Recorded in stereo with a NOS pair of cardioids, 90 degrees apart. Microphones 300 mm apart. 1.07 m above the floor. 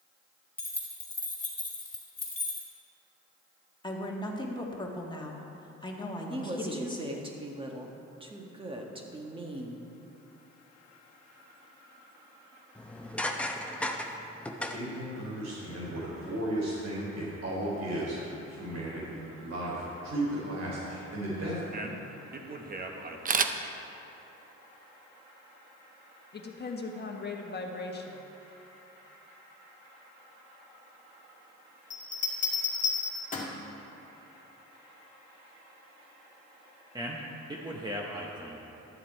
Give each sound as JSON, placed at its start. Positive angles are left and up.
{"t": 0.6, "sound": "keys jangling", "azimuth_deg": 5, "distance_m": 2.5}
{"t": 3.8, "sound": "a woman speaking", "azimuth_deg": 15, "distance_m": 1.6}
{"t": 6.3, "sound": "a woman speaking", "azimuth_deg": -20, "distance_m": 1.4}
{"t": 12.8, "sound": "dishes clattering", "azimuth_deg": 5, "distance_m": 0.8}
{"t": 14.7, "sound": "a man speaking", "azimuth_deg": -60, "distance_m": 3.5}
{"t": 21.7, "sound": "a man speaking", "azimuth_deg": -30, "distance_m": 1.3}
{"t": 23.2, "sound": "a camera shutter", "azimuth_deg": -30, "distance_m": 0.6}
{"t": 26.3, "sound": "a woman speaking", "azimuth_deg": 35, "distance_m": 1.3}
{"t": 31.9, "sound": "a bell", "azimuth_deg": 25, "distance_m": 2.0}
{"t": 37.0, "sound": "a man speaking", "azimuth_deg": -15, "distance_m": 1.0}